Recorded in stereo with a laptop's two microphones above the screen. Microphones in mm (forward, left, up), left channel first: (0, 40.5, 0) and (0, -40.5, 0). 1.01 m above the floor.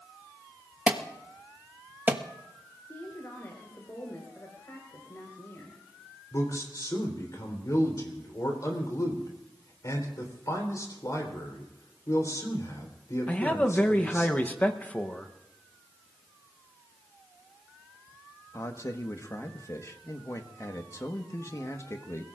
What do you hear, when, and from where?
0.9 s an alarm: 20° right (ahead or behind), 1.3 m
2.9 s a woman speaking: 35° left (ahead or behind), 4.5 m
6.3 s a man speaking: 45° left (ahead or behind), 3.5 m
13.3 s a man speaking: 20° left (ahead or behind), 0.8 m
18.5 s a man speaking: 40° left (ahead or behind), 1.3 m